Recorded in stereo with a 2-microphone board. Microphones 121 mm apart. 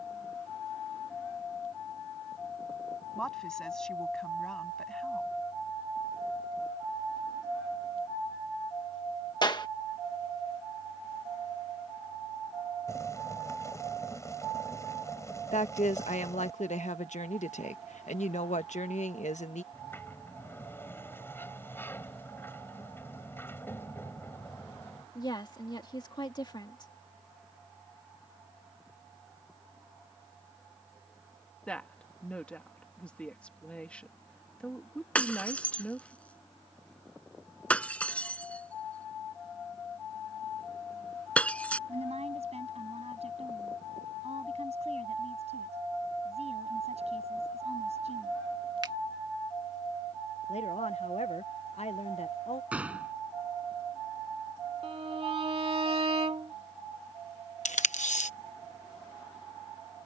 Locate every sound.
3.1 s a woman speaking: 5° left (ahead or behind)
9.4 s a clap: 40° left (ahead or behind)
12.9 s boiling: 25° left (ahead or behind)
15.5 s a woman speaking: 80° left
19.7 s a sliding door: 15° left (ahead or behind)
25.1 s a woman speaking: 40° left (ahead or behind)
31.7 s a woman speaking: 10° left (ahead or behind)
35.1 s breaking glass: 10° left (ahead or behind)
41.9 s a woman speaking: 60° right (ahead or behind)
48.8 s a finger snap: 35° right (ahead or behind)
50.5 s a woman speaking: 65° left (ahead or behind)
52.7 s a gunshot: 10° right (ahead or behind)
54.8 s a violin: 50° right (ahead or behind)
57.6 s tape being pulled: 80° left